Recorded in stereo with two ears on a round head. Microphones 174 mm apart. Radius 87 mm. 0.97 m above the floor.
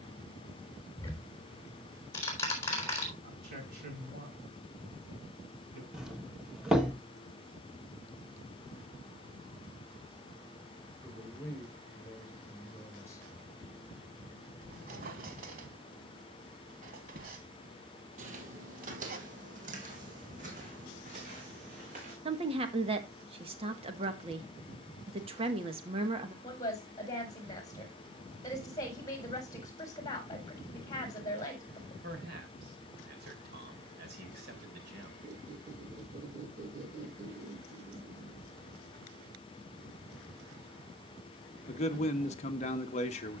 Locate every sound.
1.0 s ticking: 15° left (ahead or behind), 3.5 m
3.2 s a man speaking: 55° right (ahead or behind), 7 m
5.9 s a doorbell: 5° right (ahead or behind), 1.2 m
11.0 s a man speaking: 15° left (ahead or behind), 3.5 m
14.6 s a squeak: 45° right (ahead or behind), 1.1 m
18.2 s footsteps: 40° right (ahead or behind), 1.4 m
22.2 s a woman speaking: 30° right (ahead or behind), 1.2 m
26.4 s a woman speaking: 20° left (ahead or behind), 4 m
32.0 s a man speaking: 55° right (ahead or behind), 3.5 m
35.2 s a squeak: 45° right (ahead or behind), 4.5 m
41.7 s a man speaking: 35° left (ahead or behind), 1.1 m